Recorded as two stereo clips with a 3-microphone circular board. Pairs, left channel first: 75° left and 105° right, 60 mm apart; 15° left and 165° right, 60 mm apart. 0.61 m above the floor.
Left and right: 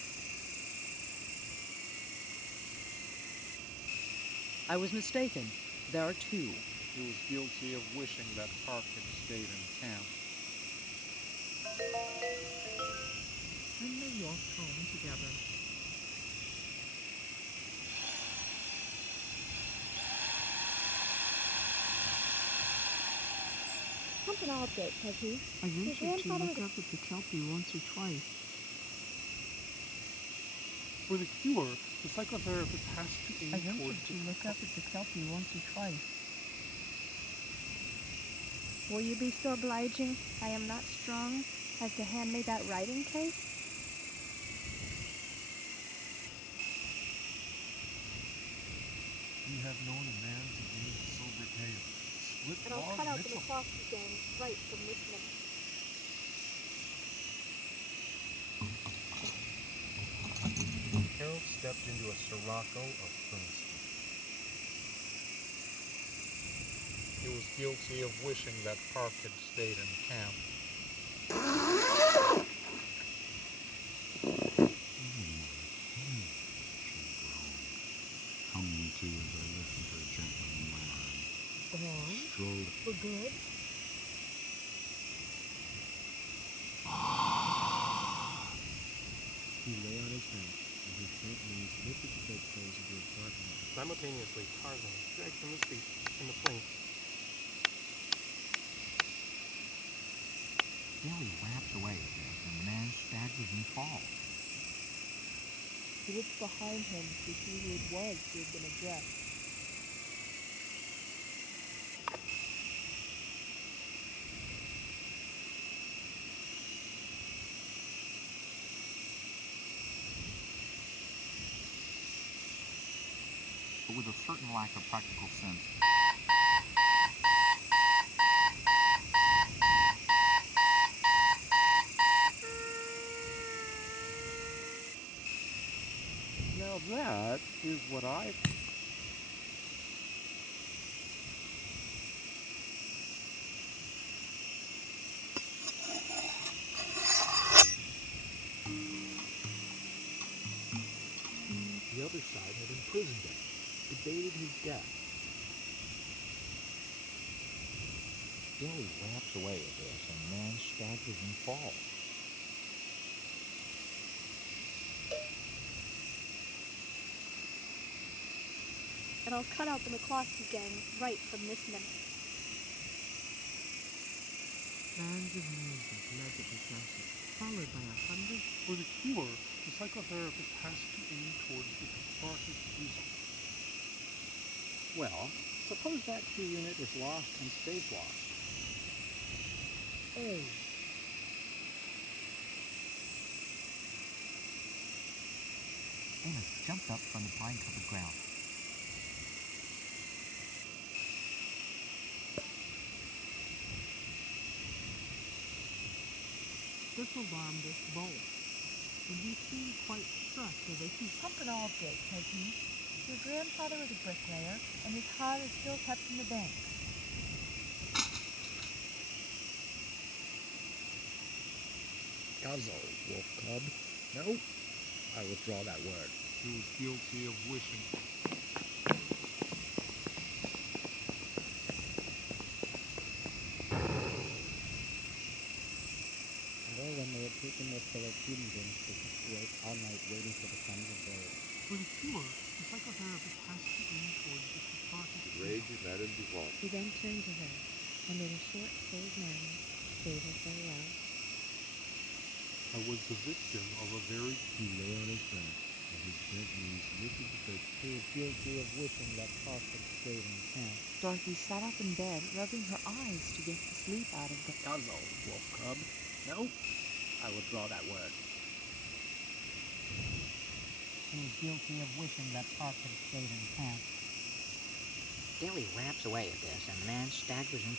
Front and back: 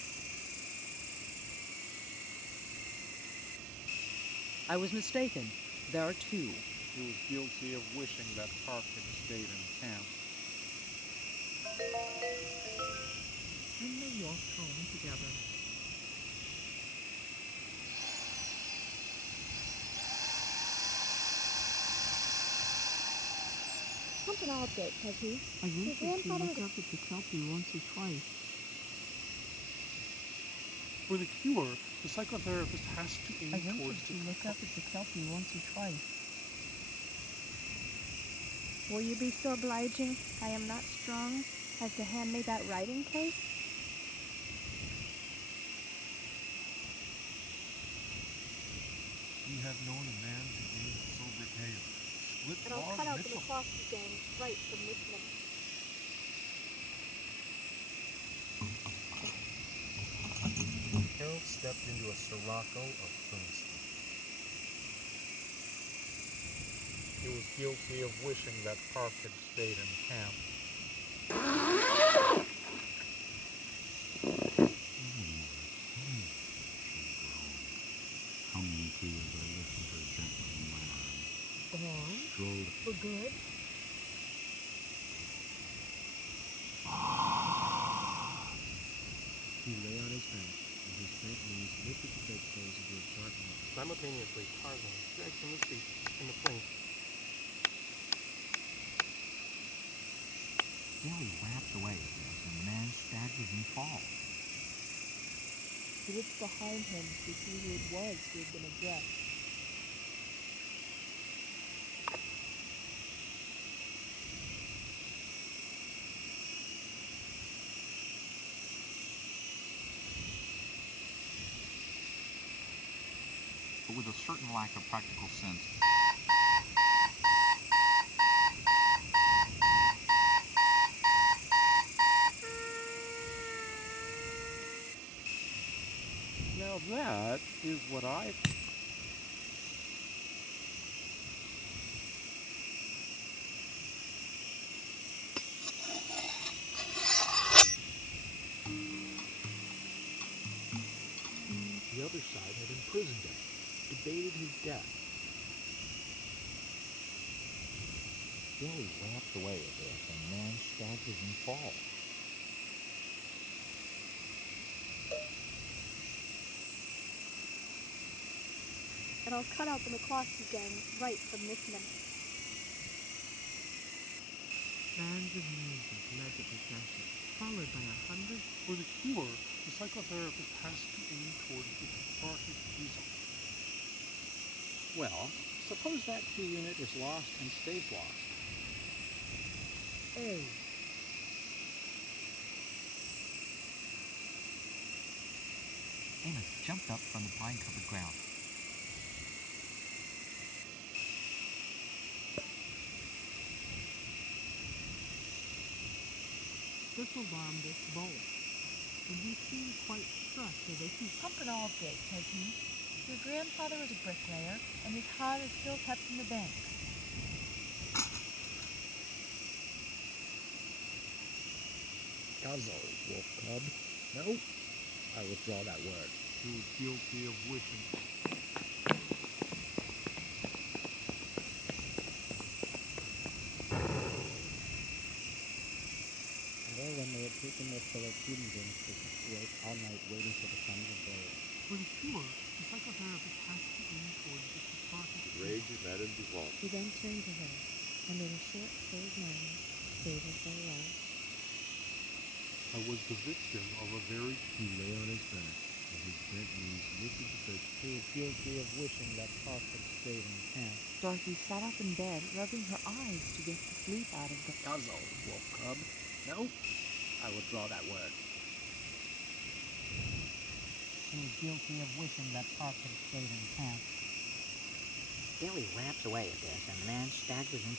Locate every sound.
4.7 s a woman speaking: 140° left
7.0 s a man speaking: 15° left
11.7 s a ringtone: 150° right
13.8 s a woman speaking: 150° left
17.9 s a drill: 160° right
24.2 s a woman speaking: 155° right
25.6 s a woman speaking: 165° left
31.1 s a man speaking: 115° left
33.5 s a woman speaking: 160° right
38.9 s a woman speaking: 150° right
49.5 s a man speaking: 110° right
52.6 s a woman speaking: 115° right
58.6 s a rattle: 125° right
61.2 s a man speaking: 165° right
67.2 s a man speaking: 150° left
71.3 s a zipper: 70° left
75.0 s a man speaking: 150° left
81.7 s a woman speaking: 105° right
86.8 s breathing: 150° left
89.7 s a man speaking: 90° right
93.8 s a man speaking: 30° right
95.6 s a clap: 5° right
101.0 s a man speaking: 145° right
106.1 s a woman speaking: 170° right
112.1 s a splash: 155° right
123.9 s a man speaking: 70° right
125.8 s an alarm clock: 175° right
132.4 s a trumpet: 70° right
136.6 s a man speaking: 80° left
138.4 s a dropped coin: 120° left
145.4 s cutlery clinking: 60° right
148.7 s a guitar: 50° right
151.9 s a man speaking: 115° right
158.6 s a man speaking: 30° right
165.1 s a cowbell: 30° right
169.3 s a woman speaking: 20° right
175.0 s a woman speaking: 110° right
178.7 s a man speaking: 55° right
184.9 s a man speaking: 95° right
190.2 s a woman speaking: 70° right
196.2 s a man speaking: 90° right
202.4 s a clink: 145° right
207.0 s a woman speaking: 25° right
211.2 s a woman speaking: 65° right
217.9 s breaking glass: 20° right
222.4 s a man speaking: 175° left
226.4 s a man speaking: 150° left
227.9 s running footsteps: 50° right; by 233.6 s 80° right
233.7 s an explosion: 45° right
236.7 s a man speaking: 120° right
241.7 s a man speaking: 150° left
245.2 s a man speaking: 120° right
246.6 s a woman speaking: 175° right
252.7 s a man speaking: 120° left
254.6 s a man speaking: 95° right
257.8 s a man speaking: 110° right
261.0 s a woman speaking: 170° right
264.6 s a man speaking: 110° right
271.1 s a man speaking: 145° right
275.4 s a man speaking: 175° left